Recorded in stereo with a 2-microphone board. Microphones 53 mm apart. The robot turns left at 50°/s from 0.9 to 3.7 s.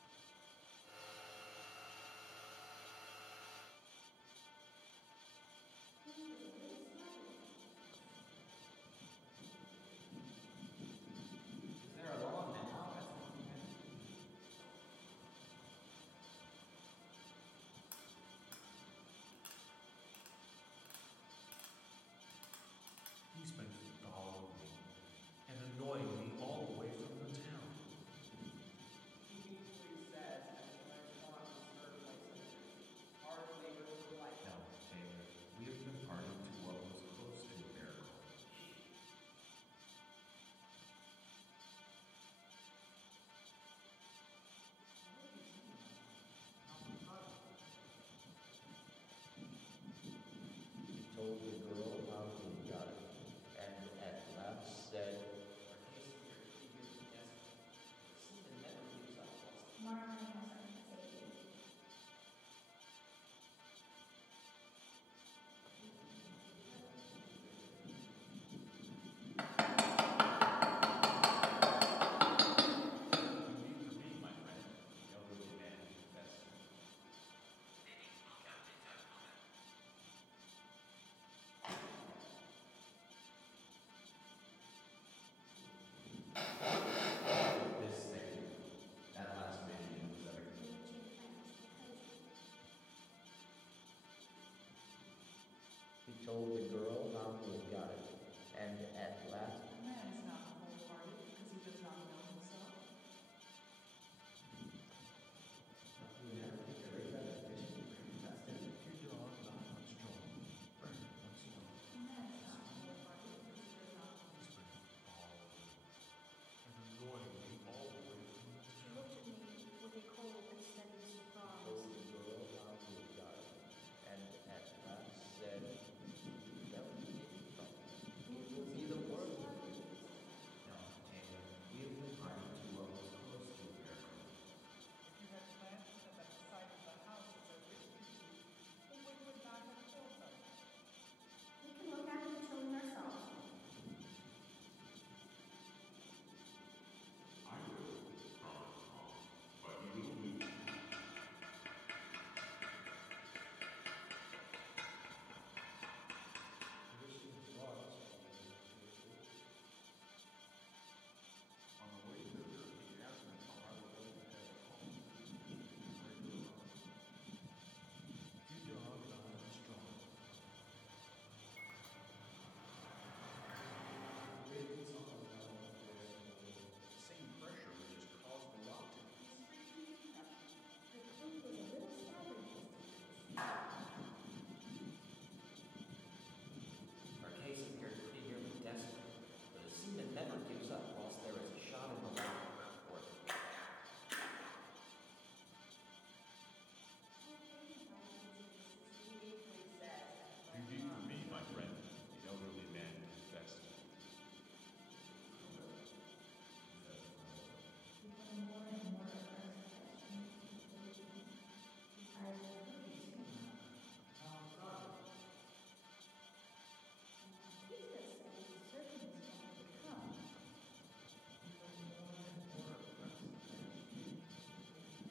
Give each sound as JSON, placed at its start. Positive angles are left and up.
{"t": 6.0, "sound": "a woman speaking", "side_deg": 15, "distance_m": 3.5}
{"t": 11.8, "sound": "a man speaking", "side_deg": 30, "distance_m": 1.7}
{"t": 17.9, "sound": "cutlery clinking", "side_deg": -30, "distance_m": 1.1}
{"t": 23.3, "sound": "a man speaking", "side_deg": -5, "distance_m": 1.3}
{"t": 29.3, "sound": "a woman speaking", "side_deg": 40, "distance_m": 2.0}
{"t": 34.4, "sound": "a man speaking", "side_deg": -50, "distance_m": 1.3}
{"t": 38.5, "sound": "whispering", "side_deg": 35, "distance_m": 1.2}
{"t": 45.0, "sound": "a man speaking", "side_deg": -20, "distance_m": 2.0}
{"t": 51.0, "sound": "a man speaking", "side_deg": 5, "distance_m": 1.1}
{"t": 55.7, "sound": "a man speaking", "side_deg": 15, "distance_m": 1.7}
{"t": 59.7, "sound": "a woman speaking", "side_deg": -25, "distance_m": 1.9}
{"t": 65.8, "sound": "a man speaking", "side_deg": -40, "distance_m": 2.5}
{"t": 69.4, "sound": "hammering", "side_deg": -40, "distance_m": 0.8}
{"t": 73.5, "sound": "a man speaking", "side_deg": -35, "distance_m": 1.8}
{"t": 77.8, "sound": "whispering", "side_deg": -5, "distance_m": 1.0}
{"t": 81.6, "sound": "crushing", "side_deg": 20, "distance_m": 1.7}
{"t": 86.3, "sound": "breathing", "side_deg": 25, "distance_m": 0.9}
{"t": 87.7, "sound": "a man speaking", "side_deg": 15, "distance_m": 1.7}
{"t": 90.5, "sound": "a woman speaking", "side_deg": 0, "distance_m": 1.8}
{"t": 96.1, "sound": "a man speaking", "side_deg": 10, "distance_m": 0.9}
{"t": 99.7, "sound": "a woman speaking", "side_deg": -50, "distance_m": 1.9}
{"t": 106.0, "sound": "a man speaking", "side_deg": -15, "distance_m": 3.0}
{"t": 108.7, "sound": "a man speaking", "side_deg": 25, "distance_m": 0.9}
{"t": 111.9, "sound": "a woman speaking", "side_deg": 5, "distance_m": 3.0}
{"t": 114.3, "sound": "a man speaking", "side_deg": 10, "distance_m": 1.3}
{"t": 118.8, "sound": "a woman speaking", "side_deg": -25, "distance_m": 1.1}
{"t": 121.4, "sound": "a man speaking", "side_deg": 10, "distance_m": 0.9}
{"t": 128.3, "sound": "a woman speaking", "side_deg": 25, "distance_m": 1.3}
{"t": 130.6, "sound": "a man speaking", "side_deg": -45, "distance_m": 2.5}
{"t": 135.1, "sound": "a woman speaking", "side_deg": 30, "distance_m": 1.2}
{"t": 141.6, "sound": "a woman speaking", "side_deg": 35, "distance_m": 2.0}
{"t": 147.4, "sound": "a man speaking", "side_deg": 55, "distance_m": 2.5}
{"t": 150.4, "sound": "ticking", "side_deg": 45, "distance_m": 1.4}
{"t": 156.9, "sound": "a man speaking", "side_deg": -30, "distance_m": 1.6}
{"t": 161.8, "sound": "a man speaking", "side_deg": -25, "distance_m": 1.4}
{"t": 168.4, "sound": "a man speaking", "side_deg": -15, "distance_m": 1.0}
{"t": 170.3, "sound": "a microwave", "side_deg": 25, "distance_m": 1.6}
{"t": 174.4, "sound": "a man speaking", "side_deg": 70, "distance_m": 4.0}
{"t": 176.9, "sound": "a man speaking", "side_deg": 0, "distance_m": 1.3}
{"t": 179.2, "sound": "a woman speaking", "side_deg": 40, "distance_m": 1.7}
{"t": 181.2, "sound": "a woman speaking", "side_deg": -10, "distance_m": 1.0}
{"t": 183.4, "sound": "a clap", "side_deg": 55, "distance_m": 1.9}
{"t": 187.2, "sound": "a man speaking", "side_deg": -35, "distance_m": 1.2}
{"t": 192.2, "sound": "a splash", "side_deg": -10, "distance_m": 2.0}
{"t": 197.2, "sound": "a woman speaking", "side_deg": -5, "distance_m": 2.5}
{"t": 199.0, "sound": "a woman speaking", "side_deg": -20, "distance_m": 1.4}
{"t": 200.5, "sound": "a man speaking", "side_deg": 20, "distance_m": 0.9}
{"t": 205.3, "sound": "a man speaking", "side_deg": -50, "distance_m": 3.5}
{"t": 208.0, "sound": "a woman speaking", "side_deg": 20, "distance_m": 3.0}
{"t": 212.5, "sound": "a man speaking", "side_deg": 35, "distance_m": 3.5}
{"t": 217.2, "sound": "a woman speaking", "side_deg": 10, "distance_m": 1.5}
{"t": 221.4, "sound": "a woman speaking", "side_deg": 30, "distance_m": 1.7}